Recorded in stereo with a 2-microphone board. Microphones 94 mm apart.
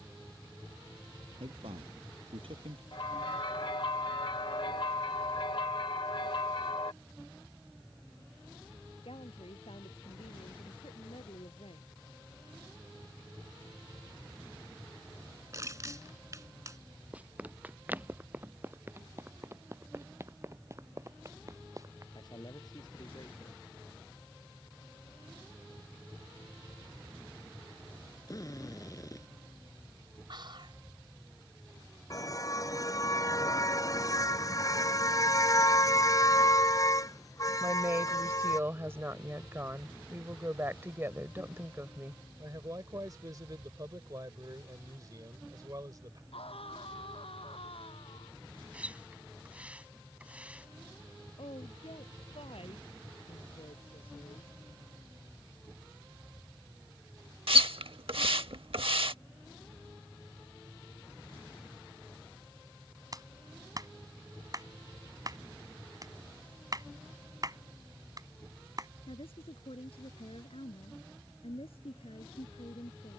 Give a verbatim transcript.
Hoppa, fortsättning. Gallantry found its convenience in a certain medley of ranks. Hasarları siz kızarken. Has not yet gone. We will go back together. Don't think of me. I have likewise visited the public library and museum, as well as the... Oh, don't fight, implored Cecily. Now this was according to the prayer of Alma, and this because he prayed in faith.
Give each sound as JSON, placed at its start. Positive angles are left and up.
{"t": 1.4, "sound": "a man speaking", "side_deg": -75}
{"t": 2.9, "sound": "a bell", "side_deg": 60}
{"t": 9.1, "sound": "a woman speaking", "side_deg": 85}
{"t": 15.5, "sound": "crushing", "side_deg": -35}
{"t": 17.1, "sound": "running footsteps", "side_deg": -15}
{"t": 22.1, "sound": "a man speaking", "side_deg": 50}
{"t": 28.3, "sound": "a drill", "side_deg": 40}
{"t": 30.3, "sound": "whispering", "side_deg": -55}
{"t": 32.1, "sound": "a car horn", "side_deg": 35}
{"t": 37.6, "sound": "a woman speaking", "side_deg": -25}
{"t": 42.4, "sound": "a man speaking", "side_deg": -40}
{"t": 46.3, "sound": "a scream", "side_deg": 85}
{"t": 48.7, "sound": "a splash", "side_deg": -15}
{"t": 51.4, "sound": "a woman speaking", "side_deg": 85}
{"t": 57.5, "sound": "a splash", "side_deg": -70}
{"t": 63.1, "sound": "a clap", "side_deg": -40}
{"t": 69.1, "sound": "a woman speaking", "side_deg": 80}